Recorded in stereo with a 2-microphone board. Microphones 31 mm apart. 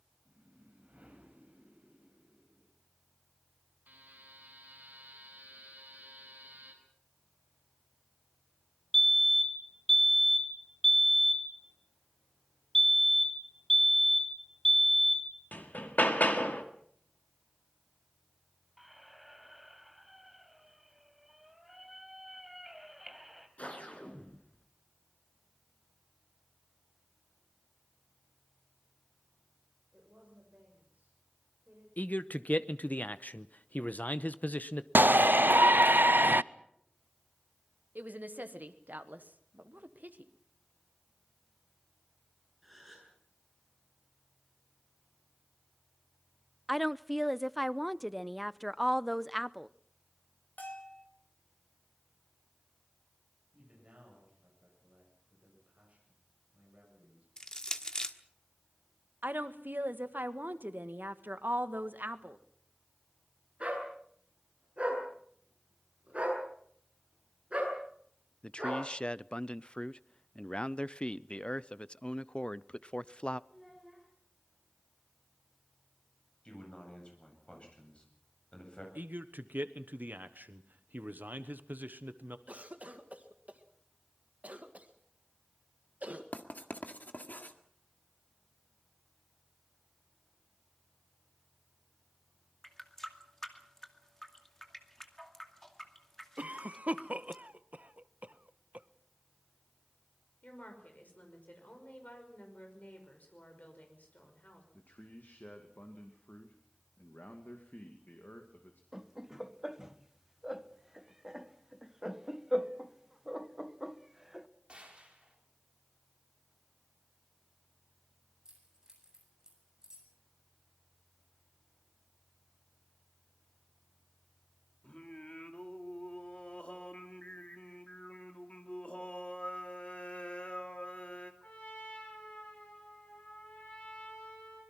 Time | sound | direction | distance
0.2 | a whoosh | 45° right (ahead or behind) | 6.5 m
3.9 | a buzzer | 65° right (ahead or behind) | 6.5 m
8.9 | a fire alarm | 10° left (ahead or behind) | 2.5 m
15.5 | hammering | 65° left (ahead or behind) | 2.0 m
18.8 | a squeak | 5° right (ahead or behind) | 2.5 m
23.6 | a whoosh | 45° left (ahead or behind) | 3.5 m
29.9 | a woman speaking | 45° right (ahead or behind) | 7 m
32.0 | a man speaking | 55° left (ahead or behind) | 0.8 m
35.0 | a shout | 90° right | 0.5 m
38.0 | a woman speaking | 70° right (ahead or behind) | 1.4 m
42.6 | a gasp | centre (ahead or behind) | 8 m
46.7 | a woman speaking | centre (ahead or behind) | 0.5 m
50.6 | a bell | 60° left (ahead or behind) | 4.5 m
53.5 | a man speaking | 35° right (ahead or behind) | 9 m
57.4 | crushing | 25° left (ahead or behind) | 1.3 m
59.2 | a woman speaking | 80° right | 1.5 m
63.6 | a dog barking | 40° right (ahead or behind) | 9 m
68.4 | a man speaking | 35° left (ahead or behind) | 0.5 m
73.5 | a child speaking | centre (ahead or behind) | 4 m
76.5 | a man speaking | 35° left (ahead or behind) | 8.5 m
79.0 | a man speaking | 70° right (ahead or behind) | 1.2 m
82.5 | a cough | 50° right (ahead or behind) | 1.7 m
86.3 | writing | 60° left (ahead or behind) | 1.8 m
92.6 | a running tap | 15° left (ahead or behind) | 2.5 m
96.4 | a cough | 50° right (ahead or behind) | 1.0 m
100.4 | a woman speaking | 55° left (ahead or behind) | 5.5 m
104.7 | a man speaking | 75° left (ahead or behind) | 2.5 m
108.9 | laughter | 15° right (ahead or behind) | 1.4 m
114.7 | a gunshot | 35° right (ahead or behind) | 5 m
118.5 | keys jangling | 20° right (ahead or behind) | 8.5 m
124.8 | singing | 40° left (ahead or behind) | 2 m
131.4 | a trumpet | 45° left (ahead or behind) | 8 m